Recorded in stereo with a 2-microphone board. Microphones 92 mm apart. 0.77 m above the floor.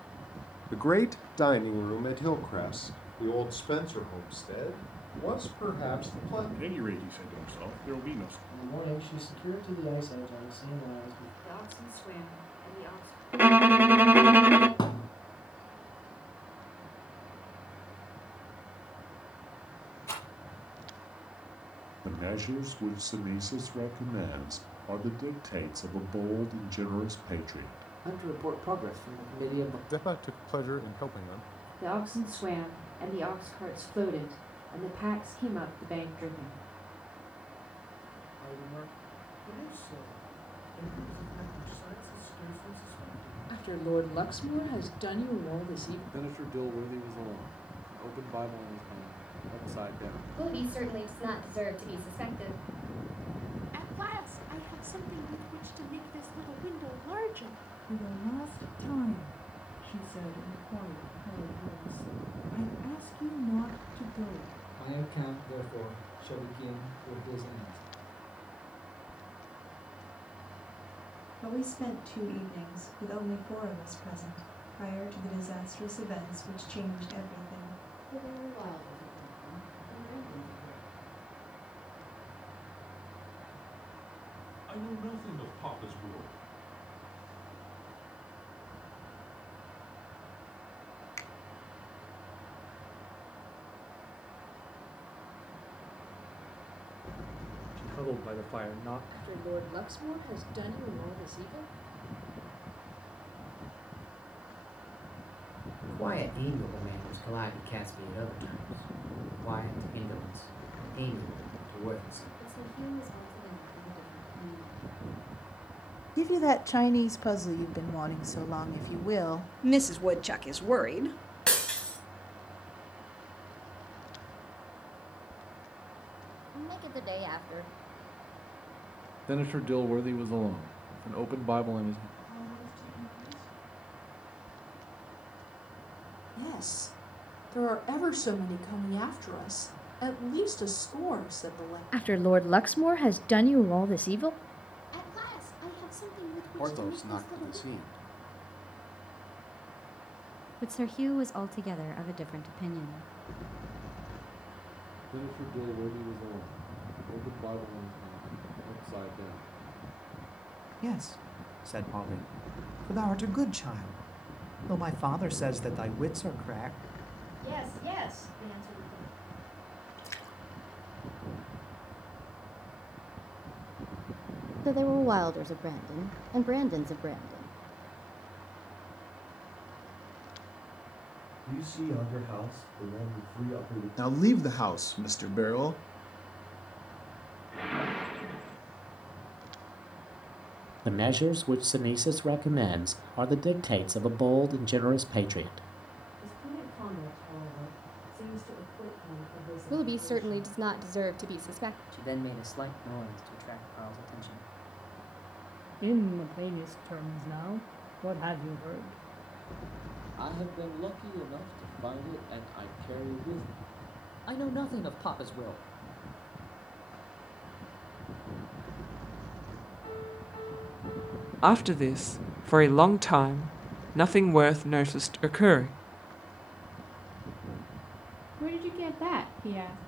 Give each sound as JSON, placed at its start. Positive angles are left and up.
{"t": 0.7, "sound": "a man speaking", "side_deg": 20, "distance_m": 0.9}
{"t": 6.5, "sound": "a man speaking", "side_deg": -20, "distance_m": 1.4}
{"t": 8.5, "sound": "a man speaking", "side_deg": 85, "distance_m": 4.5}
{"t": 11.4, "sound": "a woman speaking", "side_deg": 20, "distance_m": 3.5}
{"t": 13.3, "sound": "a violin", "side_deg": -20, "distance_m": 0.8}
{"t": 14.8, "sound": "a thud", "side_deg": 55, "distance_m": 1.1}
{"t": 20.1, "sound": "a rattle", "side_deg": 30, "distance_m": 6.5}
{"t": 22.0, "sound": "a man speaking", "side_deg": -45, "distance_m": 1.4}
{"t": 28.1, "sound": "a man speaking", "side_deg": -40, "distance_m": 1.8}
{"t": 29.9, "sound": "a man speaking", "side_deg": 45, "distance_m": 0.5}
{"t": 31.8, "sound": "a woman speaking", "side_deg": -15, "distance_m": 2.0}
{"t": 38.4, "sound": "a man speaking", "side_deg": 25, "distance_m": 3.0}
{"t": 43.5, "sound": "a woman speaking", "side_deg": 70, "distance_m": 2.0}
{"t": 46.1, "sound": "a man speaking", "side_deg": -35, "distance_m": 1.5}
{"t": 50.4, "sound": "a woman speaking", "side_deg": -15, "distance_m": 4.0}
{"t": 53.7, "sound": "a man speaking", "side_deg": -25, "distance_m": 1.9}
{"t": 57.9, "sound": "a woman speaking", "side_deg": 20, "distance_m": 1.7}
{"t": 64.8, "sound": "a man speaking", "side_deg": 60, "distance_m": 3.5}
{"t": 71.4, "sound": "a woman speaking", "side_deg": 15, "distance_m": 6.5}
{"t": 78.1, "sound": "a woman speaking", "side_deg": 50, "distance_m": 5.0}
{"t": 84.7, "sound": "a man speaking", "side_deg": 5, "distance_m": 6.0}
{"t": 91.2, "sound": "a finger snap", "side_deg": 35, "distance_m": 1.0}
{"t": 97.8, "sound": "a man speaking", "side_deg": 5, "distance_m": 1.1}
{"t": 99.1, "sound": "a woman speaking", "side_deg": -60, "distance_m": 2.0}
{"t": 105.8, "sound": "a man speaking", "side_deg": 25, "distance_m": 4.0}
{"t": 112.4, "sound": "a woman speaking", "side_deg": 75, "distance_m": 3.5}
{"t": 116.2, "sound": "a woman speaking", "side_deg": 35, "distance_m": 0.8}
{"t": 119.6, "sound": "a woman speaking", "side_deg": 0, "distance_m": 0.8}
{"t": 121.5, "sound": "breaking glass", "side_deg": 10, "distance_m": 3.5}
{"t": 126.5, "sound": "a woman speaking", "side_deg": -50, "distance_m": 0.8}
{"t": 129.3, "sound": "a man speaking", "side_deg": -20, "distance_m": 1.1}
{"t": 132.2, "sound": "a woman speaking", "side_deg": 80, "distance_m": 7.0}
{"t": 136.4, "sound": "a woman speaking", "side_deg": 50, "distance_m": 2.0}
{"t": 141.9, "sound": "a woman speaking", "side_deg": 15, "distance_m": 0.5}
{"t": 144.9, "sound": "a man speaking", "side_deg": 50, "distance_m": 2.5}
{"t": 146.6, "sound": "a man speaking", "side_deg": 55, "distance_m": 1.3}
{"t": 150.6, "sound": "a woman speaking", "side_deg": 5, "distance_m": 0.5}
{"t": 155.1, "sound": "a man speaking", "side_deg": -55, "distance_m": 1.4}
{"t": 160.8, "sound": "a man speaking", "side_deg": -5, "distance_m": 1.0}
{"t": 167.4, "sound": "a woman speaking", "side_deg": -35, "distance_m": 5.0}
{"t": 170.0, "sound": "a splash", "side_deg": 35, "distance_m": 1.3}
{"t": 174.7, "sound": "a woman speaking", "side_deg": -35, "distance_m": 0.7}
{"t": 181.5, "sound": "a man speaking", "side_deg": -15, "distance_m": 3.0}
{"t": 184.0, "sound": "a man speaking", "side_deg": 40, "distance_m": 0.8}
{"t": 187.5, "sound": "a whoosh", "side_deg": 0, "distance_m": 1.0}
{"t": 190.8, "sound": "a man speaking", "side_deg": -50, "distance_m": 0.8}
{"t": 196.2, "sound": "a woman speaking", "side_deg": -40, "distance_m": 3.5}
{"t": 199.7, "sound": "a woman speaking", "side_deg": -45, "distance_m": 0.7}
{"t": 201.9, "sound": "a man speaking", "side_deg": 45, "distance_m": 1.5}
{"t": 205.8, "sound": "a woman speaking", "side_deg": -35, "distance_m": 0.6}
{"t": 210.2, "sound": "a man speaking", "side_deg": -65, "distance_m": 1.1}
{"t": 214.3, "sound": "a man speaking", "side_deg": 50, "distance_m": 1.4}
{"t": 219.8, "sound": "a piano", "side_deg": 90, "distance_m": 5.0}
{"t": 221.4, "sound": "a woman speaking", "side_deg": 0, "distance_m": 0.5}
{"t": 228.4, "sound": "a woman speaking", "side_deg": -25, "distance_m": 0.9}